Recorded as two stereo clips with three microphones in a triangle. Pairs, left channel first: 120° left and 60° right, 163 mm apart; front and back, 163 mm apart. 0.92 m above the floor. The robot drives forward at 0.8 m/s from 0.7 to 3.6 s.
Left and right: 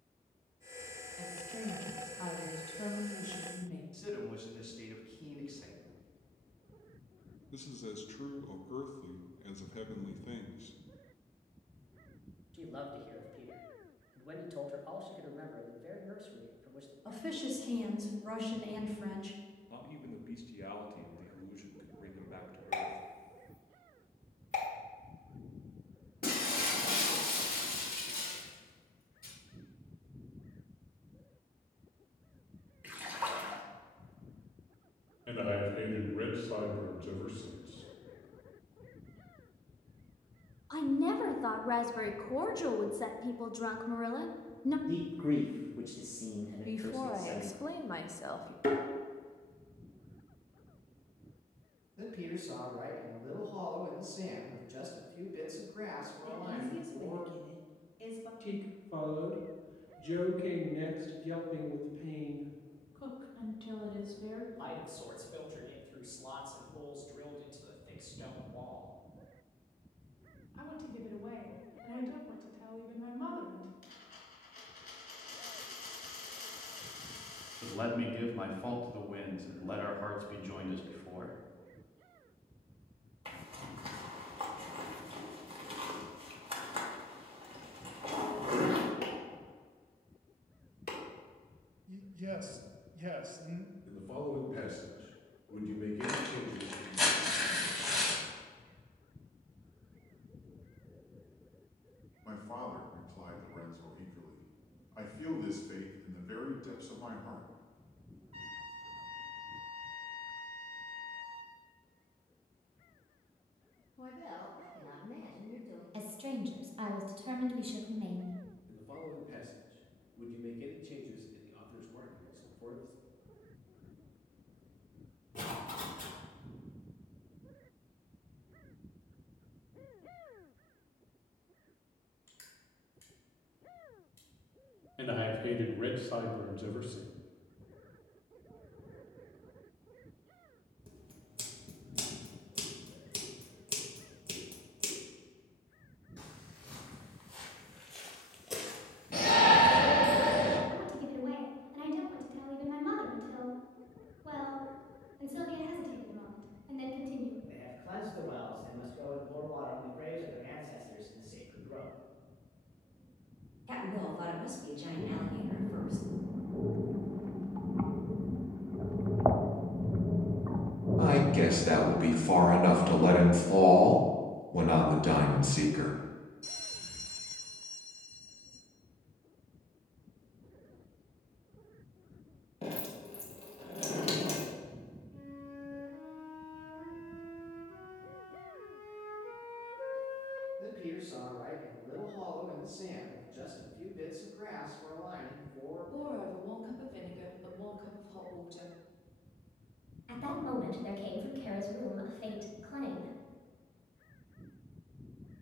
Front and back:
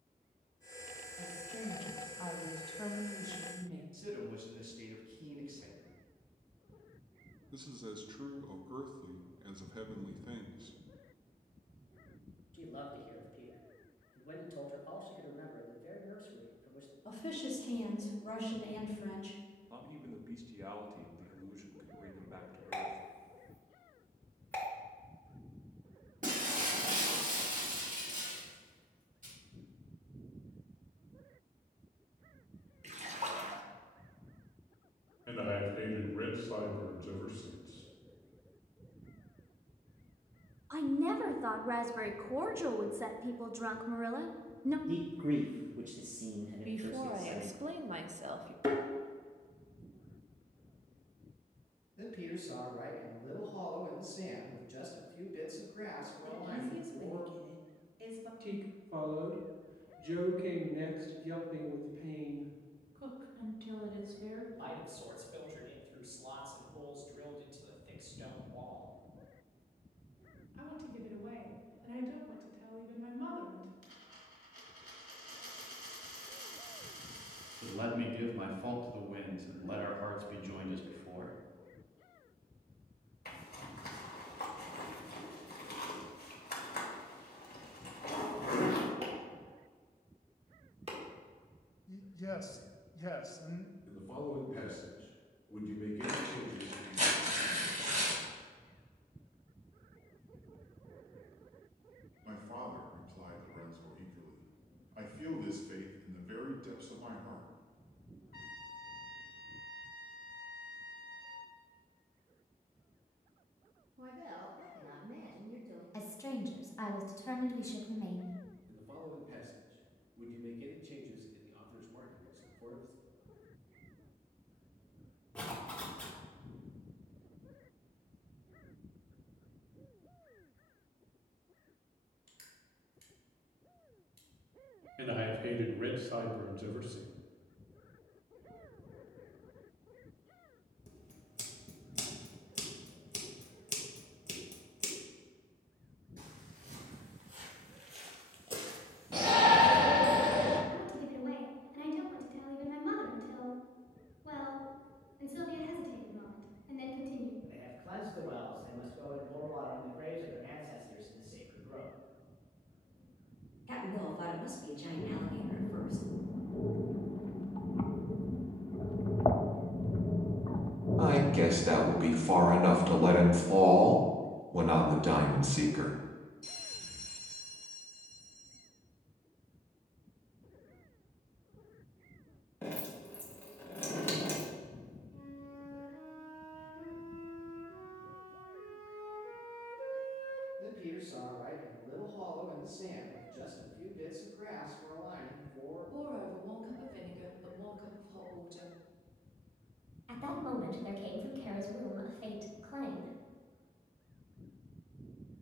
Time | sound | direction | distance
1.2 | a woman speaking | 30° left | 1.6 m
3.9 | a man speaking | 155° right | 1.6 m
7.5 | a man speaking | 135° left | 0.7 m
12.5 | a man speaking | 25° left | 1.4 m
17.1 | a woman speaking | 30° left | 1.3 m
19.7 | a man speaking | 110° left | 0.9 m
22.7 | a pop | 75° left | 1.5 m
26.2 | breaking glass | 145° left | 1.6 m
32.8 | a splash | 135° right | 0.6 m
35.3 | a man speaking | 65° left | 2.0 m
40.7 | a woman speaking | 130° left | 0.6 m
44.9 | a man speaking | 175° right | 0.7 m
46.6 | a woman speaking | straight behind | 0.5 m
48.6 | a thud | 115° left | 1.6 m
52.0 | a man speaking | 10° left | 2 m
56.2 | a woman speaking | 165° left | 1.8 m
58.4 | a woman speaking | 165° left | 1.8 m
63.0 | a woman speaking | 175° left | 1.7 m
64.5 | a man speaking | straight behind | 2.5 m
70.5 | a woman speaking | 175° left | 2.5 m
73.8 | a dropped coin | 150° left | 2 m
77.6 | a man speaking | 160° right | 1.5 m
83.2 | a zipper | 5° right | 1.2 m
89.0 | chopping | 130° left | 1.9 m
91.9 | a man speaking | 65° right | 0.7 m
93.9 | a man speaking | 70° left | 1.9 m
96.0 | tearing paper | 150° right | 1.4 m
102.2 | a man speaking | 175° right | 1.9 m
108.3 | a trumpet | 5° right | 1.0 m
114.0 | a woman speaking | 165° left | 1.0 m
115.9 | a woman speaking | 55° right | 1.0 m
118.7 | a man speaking | 145° left | 1.8 m
125.3 | a zipper | 85° left | 1.7 m
132.3 | crushing | 165° right | 1.7 m
135.0 | a man speaking | straight behind | 1.2 m
140.9 | scissors | 15° right | 1.2 m
146.2 | footsteps | 155° right | 2.5 m
149.1 | a shout | 120° left | 1.6 m
150.7 | a woman speaking | 5° right | 2.0 m
157.4 | a man speaking | 135° left | 2 m
163.7 | a woman speaking | straight ahead | 1.9 m
165.0 | breathing | 5° right | 0.5 m
171.0 | a man speaking | 135° left | 1.3 m
176.4 | a bell | 10° left | 1.4 m
182.6 | dripping | 75° left | 1.5 m
185.1 | a flute | 45° left | 1.5 m
190.6 | a man speaking | 175° right | 2.5 m
195.9 | a woman speaking | 170° left | 1.9 m
200.1 | a woman speaking | 135° left | 2.5 m